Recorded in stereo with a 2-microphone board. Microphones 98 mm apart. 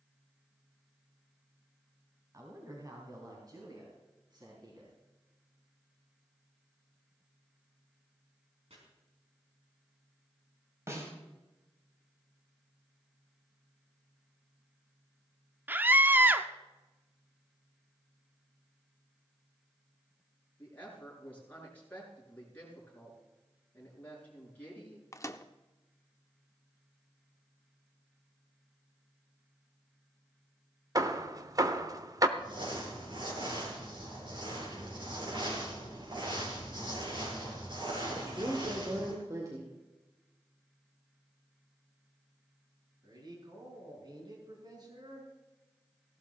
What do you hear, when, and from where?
2.3 s a woman speaking: 35° right (ahead or behind), 3 m; by 5.0 s 45° right (ahead or behind), 4.5 m
8.7 s chopping: 75° right (ahead or behind), 4.5 m
10.9 s a snare drum: 30° right (ahead or behind), 3.5 m
15.7 s a scream: 20° right (ahead or behind), 0.7 m
20.6 s a woman speaking: 15° left (ahead or behind), 6 m
25.1 s a microwave: 30° left (ahead or behind), 0.6 m
30.9 s hammering: 35° right (ahead or behind), 0.9 m
32.4 s crumpling: 50° right (ahead or behind), 3.5 m
38.1 s a woman speaking: 35° right (ahead or behind), 2 m
43.0 s a man speaking: 45° right (ahead or behind), 5.5 m